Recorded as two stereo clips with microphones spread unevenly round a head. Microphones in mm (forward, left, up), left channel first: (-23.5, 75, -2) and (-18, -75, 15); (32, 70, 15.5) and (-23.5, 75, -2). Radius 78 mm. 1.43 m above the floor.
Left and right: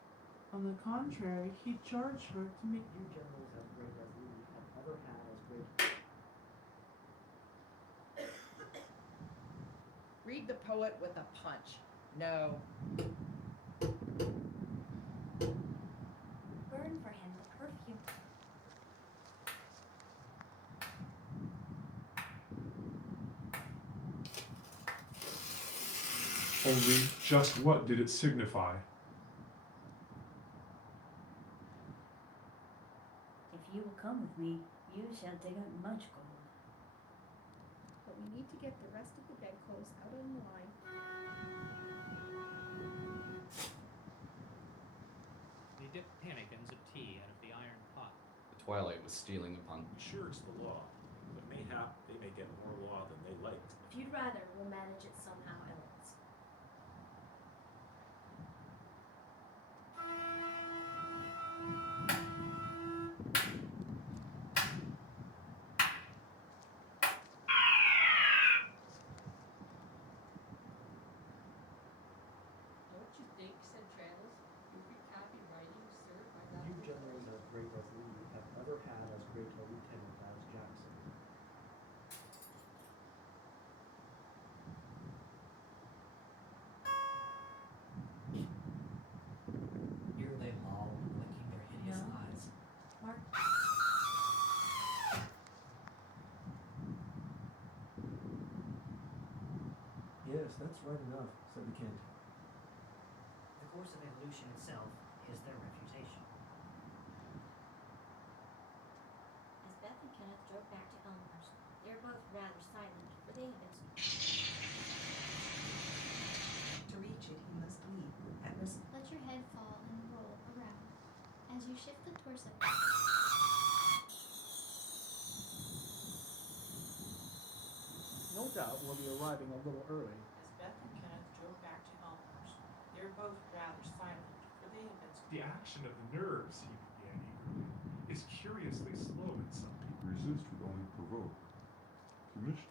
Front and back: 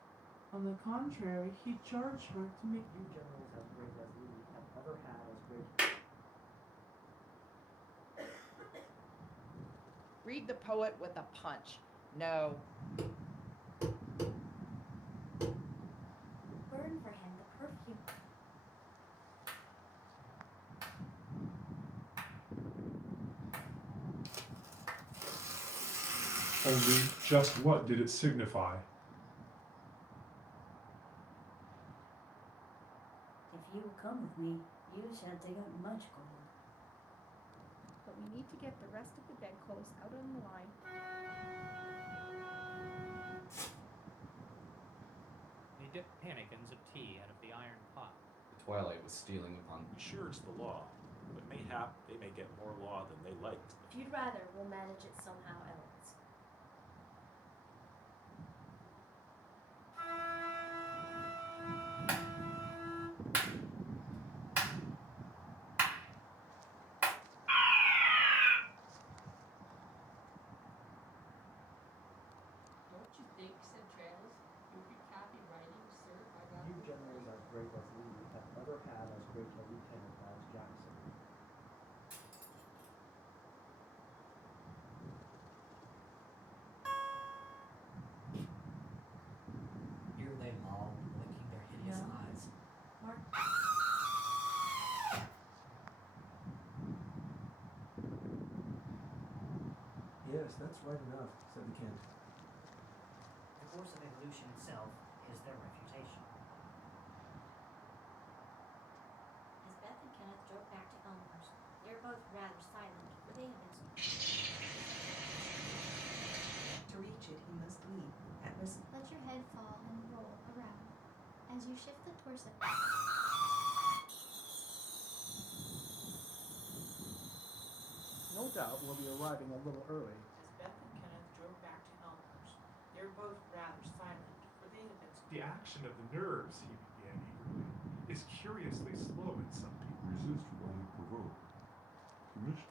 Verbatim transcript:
On the contrary, he charged her to make few generals as great as Louis had ever had as great. Read the poet with a punch. No. Burn for him the perfume. Only just what did it signify? If you will come with me, you shall dig up much gold. But we need to get the rest of the bedclothes out on the line. They dipped pannikins of tea out of the iron pot. The twilight was stealing upon them. Sure, it's the law, but mayhap they may get more law than they like. If you'd rather, we'll manage it somehow else. Yes, that's right enough, said the king. The course of evolution itself is their refutation. As Beth and Kenneth drove back to Elmhurst, they were both rather silent, for they had been... To reach it, he must lead. At risk. Let your head fall and roll around. As you shift the torso... No doubt we'll be arriving a little early. As Beth and Kenneth drove back to Elmhurst, they were both rather silent, for they had been... The action of the nerves, he began eagerly, is curiously slow in some people. Resist while you provoke. Commission.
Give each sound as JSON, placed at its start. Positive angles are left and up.
{"t": 0.5, "sound": "a woman speaking", "azimuth_deg": 165, "distance_m": 1.7}
{"t": 2.9, "sound": "a man speaking", "azimuth_deg": 135, "distance_m": 0.7}
{"t": 5.8, "sound": "a clap", "azimuth_deg": 105, "distance_m": 0.9}
{"t": 8.2, "sound": "a cough", "azimuth_deg": -135, "distance_m": 0.9}
{"t": 10.2, "sound": "a woman speaking", "azimuth_deg": 65, "distance_m": 0.6}
{"t": 13.0, "sound": "a thud", "azimuth_deg": 130, "distance_m": 2.5}
{"t": 16.6, "sound": "a woman speaking", "azimuth_deg": 5, "distance_m": 0.9}
{"t": 18.1, "sound": "a clap", "azimuth_deg": 175, "distance_m": 1.0}
{"t": 24.2, "sound": "tearing paper", "azimuth_deg": 135, "distance_m": 0.6}
{"t": 26.6, "sound": "a man speaking", "azimuth_deg": 160, "distance_m": 1.6}
{"t": 33.5, "sound": "a woman speaking", "azimuth_deg": -5, "distance_m": 0.8}
{"t": 38.1, "sound": "a woman speaking", "azimuth_deg": 50, "distance_m": 0.6}
{"t": 40.8, "sound": "a flute", "azimuth_deg": 110, "distance_m": 1.9}
{"t": 43.5, "sound": "a whoosh", "azimuth_deg": 20, "distance_m": 0.8}
{"t": 45.8, "sound": "a man speaking", "azimuth_deg": 115, "distance_m": 0.6}
{"t": 48.5, "sound": "a man speaking", "azimuth_deg": -175, "distance_m": 0.8}
{"t": 49.9, "sound": "a man speaking", "azimuth_deg": 90, "distance_m": 0.9}
{"t": 53.8, "sound": "a woman speaking", "azimuth_deg": 115, "distance_m": 2.0}
{"t": 59.9, "sound": "a flute", "azimuth_deg": 155, "distance_m": 2.5}
{"t": 62.1, "sound": "a clap", "azimuth_deg": 125, "distance_m": 2.0}
{"t": 67.5, "sound": "a fire alarm", "azimuth_deg": 125, "distance_m": 2.5}
{"t": 72.9, "sound": "a woman speaking", "azimuth_deg": 110, "distance_m": 2.0}
{"t": 76.6, "sound": "a man speaking", "azimuth_deg": -50, "distance_m": 0.6}
{"t": 82.1, "sound": "cutlery clinking", "azimuth_deg": 105, "distance_m": 1.8}
{"t": 86.8, "sound": "a guitar", "azimuth_deg": 95, "distance_m": 1.5}
{"t": 88.3, "sound": "footsteps", "azimuth_deg": 140, "distance_m": 2.0}
{"t": 90.2, "sound": "a man speaking", "azimuth_deg": 150, "distance_m": 2.0}
{"t": 91.8, "sound": "a woman speaking", "azimuth_deg": 160, "distance_m": 1.6}
{"t": 93.3, "sound": "a scream", "azimuth_deg": 115, "distance_m": 2.5}
{"t": 100.2, "sound": "a man speaking", "azimuth_deg": 15, "distance_m": 1.0}
{"t": 103.5, "sound": "a man speaking", "azimuth_deg": 135, "distance_m": 2.0}
{"t": 109.6, "sound": "a woman speaking", "azimuth_deg": 150, "distance_m": 1.8}
{"t": 114.0, "sound": "a bird", "azimuth_deg": 125, "distance_m": 2.0}
{"t": 116.9, "sound": "a woman speaking", "azimuth_deg": 145, "distance_m": 2.0}
{"t": 118.9, "sound": "a woman speaking", "azimuth_deg": 150, "distance_m": 0.9}
{"t": 122.6, "sound": "a scream", "azimuth_deg": -95, "distance_m": 1.0}
{"t": 124.1, "sound": "laughter", "azimuth_deg": 110, "distance_m": 1.6}
{"t": 128.3, "sound": "a man speaking", "azimuth_deg": 10, "distance_m": 0.5}
{"t": 130.4, "sound": "a woman speaking", "azimuth_deg": 145, "distance_m": 2.0}
{"t": 135.3, "sound": "a man speaking", "azimuth_deg": 115, "distance_m": 1.5}
{"t": 140.0, "sound": "a man speaking", "azimuth_deg": 175, "distance_m": 0.5}